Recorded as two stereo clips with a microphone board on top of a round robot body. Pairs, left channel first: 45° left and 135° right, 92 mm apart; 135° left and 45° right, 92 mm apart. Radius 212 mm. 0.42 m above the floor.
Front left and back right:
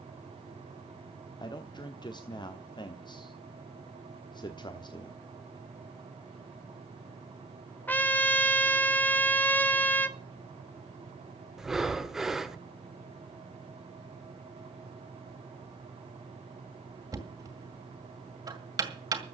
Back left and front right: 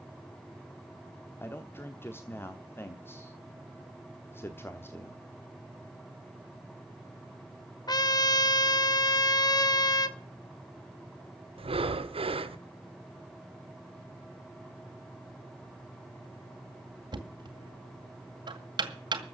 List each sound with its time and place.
1.4 s a man speaking: 75° left, 1.2 m
7.9 s a trumpet: 110° left, 1.4 m
11.6 s breathing: 50° right, 1.3 m
17.1 s knocking: 85° right, 2 m